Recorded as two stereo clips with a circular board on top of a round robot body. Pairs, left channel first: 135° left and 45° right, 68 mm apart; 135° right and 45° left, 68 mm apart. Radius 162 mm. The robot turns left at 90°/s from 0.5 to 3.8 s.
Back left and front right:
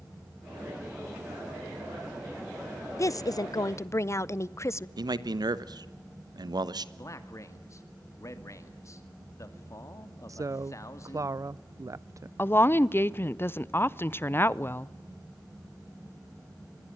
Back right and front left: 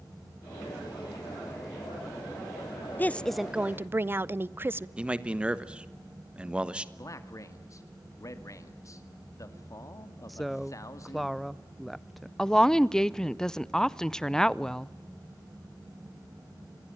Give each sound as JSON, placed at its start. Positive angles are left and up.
{"t": 3.0, "sound": "a woman speaking", "azimuth_deg": 170, "distance_m": 0.8}
{"t": 5.0, "sound": "a man speaking", "azimuth_deg": -30, "distance_m": 1.4}
{"t": 7.0, "sound": "a man speaking", "azimuth_deg": -175, "distance_m": 2.0}
{"t": 10.3, "sound": "a woman speaking", "azimuth_deg": -45, "distance_m": 0.5}
{"t": 12.4, "sound": "a woman speaking", "azimuth_deg": 150, "distance_m": 0.8}